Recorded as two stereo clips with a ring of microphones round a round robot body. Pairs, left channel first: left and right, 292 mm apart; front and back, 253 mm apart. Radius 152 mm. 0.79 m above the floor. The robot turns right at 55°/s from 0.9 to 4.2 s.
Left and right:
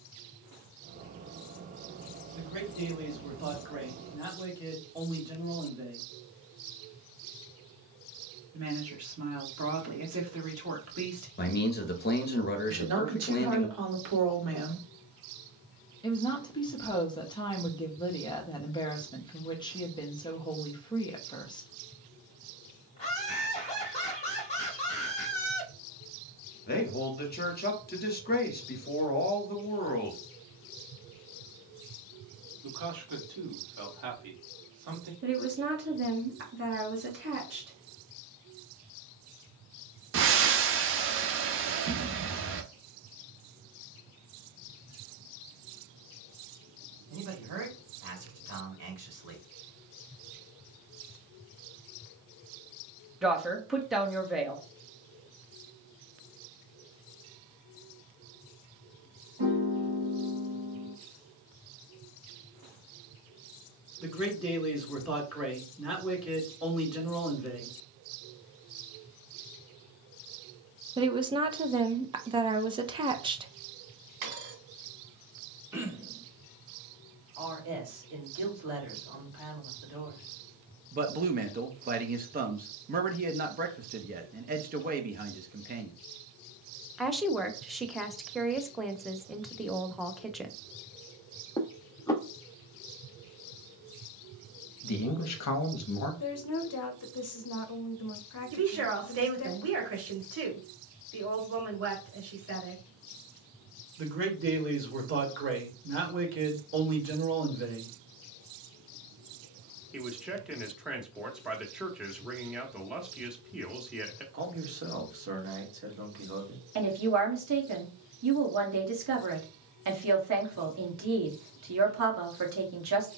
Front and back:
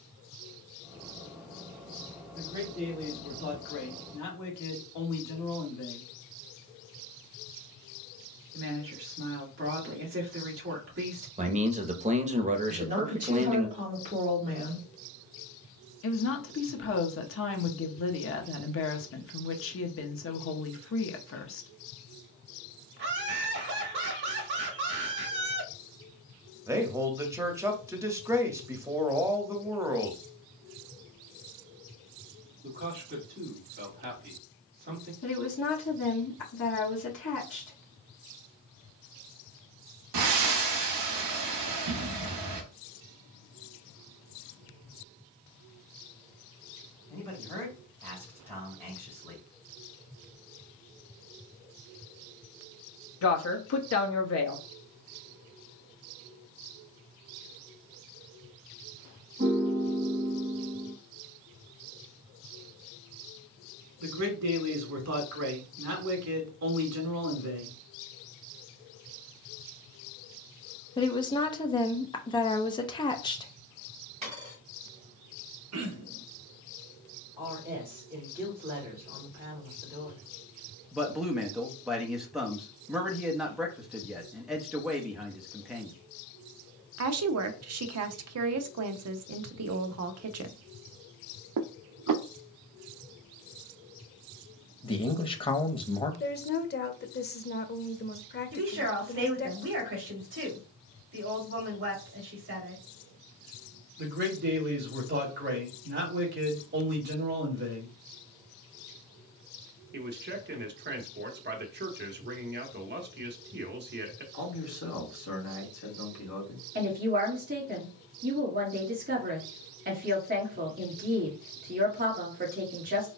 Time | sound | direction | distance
2.3 | a man speaking | 115° right | 1.9 m
8.5 | a woman speaking | 135° right | 1.9 m
11.4 | a man speaking | 130° left | 0.9 m
12.7 | a woman speaking | 115° right | 2 m
16.0 | a woman speaking | 20° left | 1.0 m
23.0 | laughter | 160° left | 1.0 m
26.7 | a man speaking | 110° left | 1.0 m
32.6 | a man speaking | 120° right | 1.9 m
35.2 | a woman speaking | 40° right | 1.5 m
40.1 | breathing | 145° right | 0.6 m
47.1 | a man speaking | 80° right | 2.5 m
53.2 | a woman speaking | straight ahead | 1.1 m
59.4 | a piano | 100° right | 3 m
64.0 | a man speaking | straight behind | 2 m
71.0 | a woman speaking | 40° right | 0.6 m
74.2 | a dropped coin | 110° right | 3.5 m
75.7 | throat clearing | 170° right | 0.9 m
77.4 | a woman speaking | 100° right | 3 m
80.9 | a man speaking | 95° right | 0.8 m
87.0 | a woman speaking | straight behind | 0.7 m
91.6 | dishes clattering | 170° left | 0.6 m
94.8 | a man speaking | 70° left | 0.9 m
96.2 | a woman speaking | 50° left | 0.9 m
98.5 | a woman speaking | 130° right | 2.5 m
104.0 | a man speaking | 130° right | 1.8 m
109.9 | a man speaking | 175° right | 1.1 m
114.3 | a man speaking | 40° right | 1.7 m
116.8 | a woman speaking | 120° right | 1.7 m